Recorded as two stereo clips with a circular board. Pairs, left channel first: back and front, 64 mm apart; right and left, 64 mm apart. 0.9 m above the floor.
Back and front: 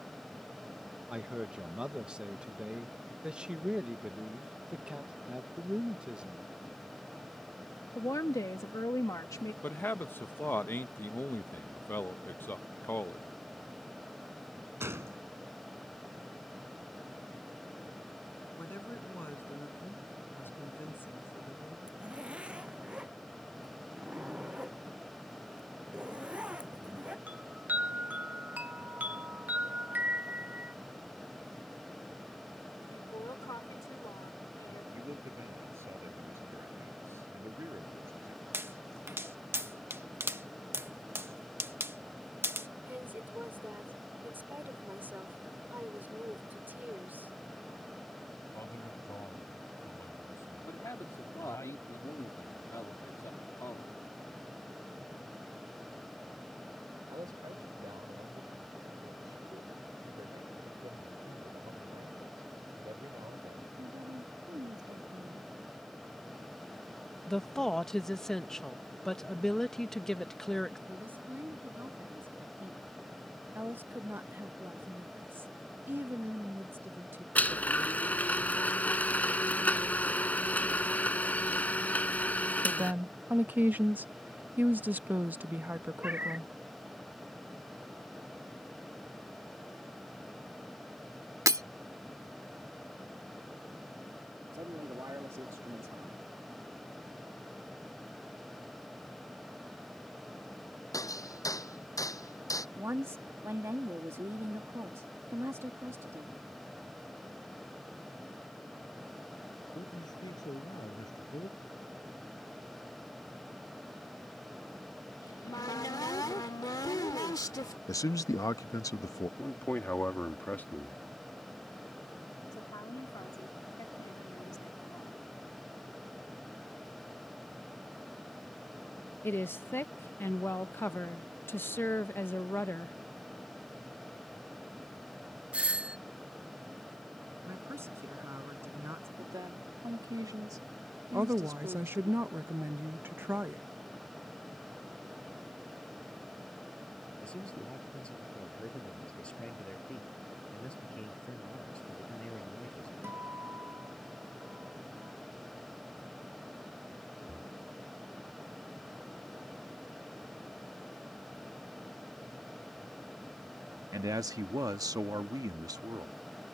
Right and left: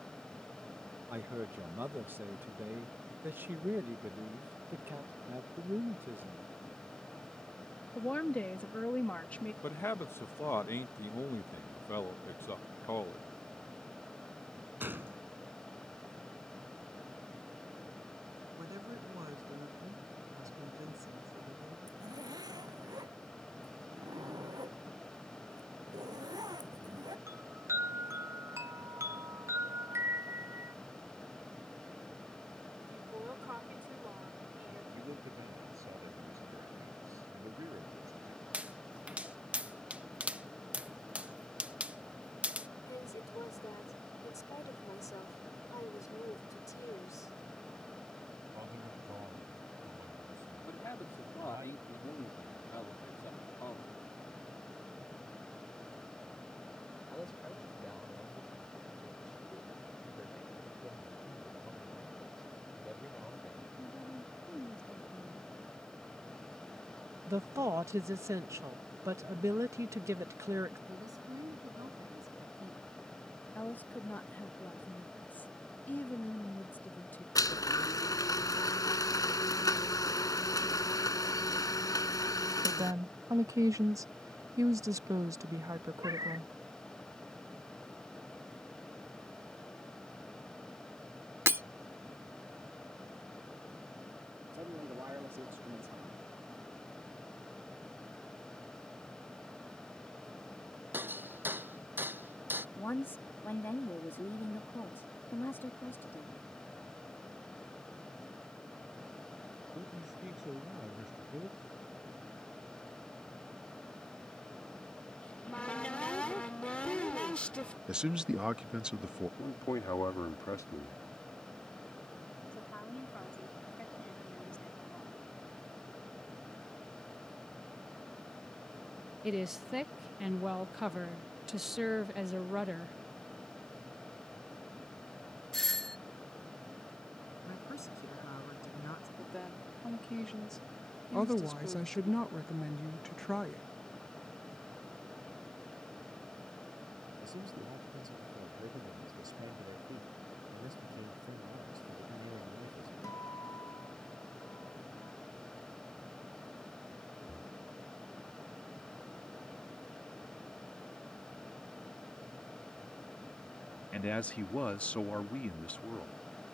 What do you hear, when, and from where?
1.1 s a man speaking: 65° left
8.0 s a woman speaking: 160° right
9.6 s a man speaking: 130° right
14.8 s a gunshot: 40° left
18.5 s a woman speaking: 120° left
21.9 s a zipper: 75° left
27.3 s a chime: 60° left
32.8 s a woman speaking: 155° left
34.9 s a man speaking: 50° left
38.5 s a pop: 30° left
42.9 s a woman speaking: 60° right
48.5 s a man speaking: 135° left
50.7 s a man speaking: 140° right
57.1 s a man speaking: 5° right
63.8 s a woman speaking: 15° right
67.3 s a woman speaking: 100° left
70.9 s a woman speaking: 60° left
73.5 s a woman speaking: 40° right
77.3 s a blender: 115° right
82.6 s a woman speaking: 60° left
86.0 s a cat meowing: 65° left
91.5 s breaking glass: 35° left
94.5 s a man speaking: 40° left
100.9 s hammering: 150° left
102.8 s a woman speaking: 40° right
109.8 s a man speaking: 170° left
115.2 s a cupboard door: 165° right
117.9 s a man speaking: 165° left
119.4 s a man speaking: 120° right
122.5 s a woman speaking: 165° right
129.2 s a woman speaking: 170° left
135.5 s a doorbell: 25° right
137.4 s a man speaking: 50° right
139.2 s a woman speaking: 10° right
141.1 s a woman speaking: 15° right
147.2 s a man speaking: 105° left
153.0 s a guitar: 55° right
157.3 s a splash: 120° right
163.9 s a man speaking: 20° right